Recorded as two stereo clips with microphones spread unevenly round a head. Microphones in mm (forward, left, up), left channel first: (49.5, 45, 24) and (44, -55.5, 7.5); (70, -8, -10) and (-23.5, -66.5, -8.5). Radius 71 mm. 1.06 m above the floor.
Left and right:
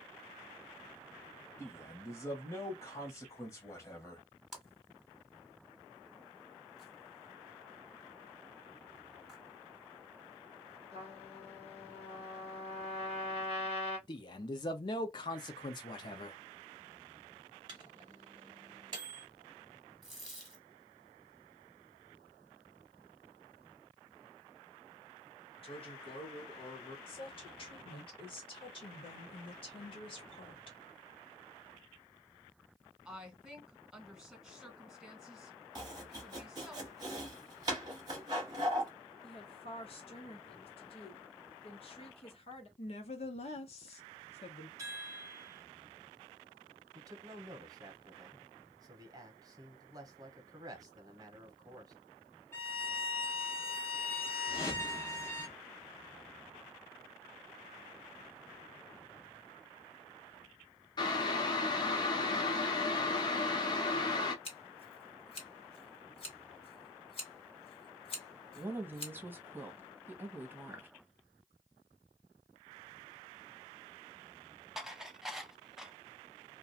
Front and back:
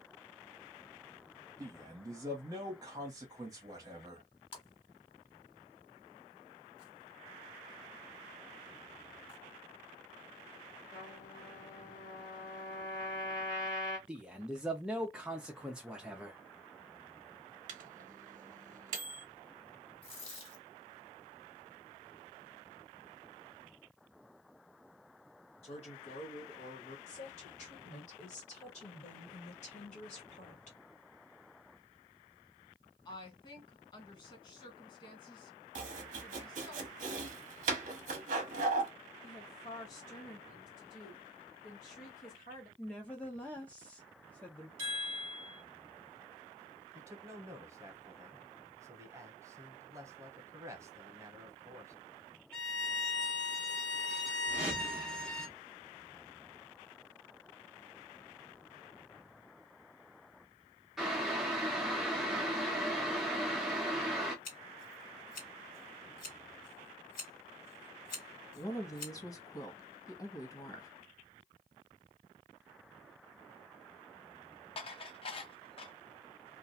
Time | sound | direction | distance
1.6 | a man speaking | 155° left | 1.0 m
4.5 | a splash | 10° right | 1.3 m
10.9 | a trumpet | 90° left | 1.3 m
14.1 | a man speaking | 130° left | 0.5 m
17.7 | a microwave | 155° right | 0.6 m
20.0 | a dropped coin | 5° right | 1.6 m
25.6 | a man speaking | 65° left | 1.3 m
27.1 | a woman speaking | 55° left | 1.6 m
33.0 | a woman speaking | 10° right | 1.5 m
35.8 | chopping | 160° right | 0.7 m
39.2 | a woman speaking | 60° left | 1.2 m
42.8 | a woman speaking | 110° left | 0.7 m
44.8 | a chime | 160° right | 0.9 m
47.0 | a man speaking | 95° right | 1.0 m
52.5 | a violin | 110° left | 0.6 m
54.5 | a whoosh | 140° left | 0.6 m
61.0 | boiling | 125° left | 0.6 m
64.5 | scissors | 65° left | 1.5 m
68.5 | a woman speaking | 25° right | 1.0 m
74.8 | dishes clattering | 10° right | 0.6 m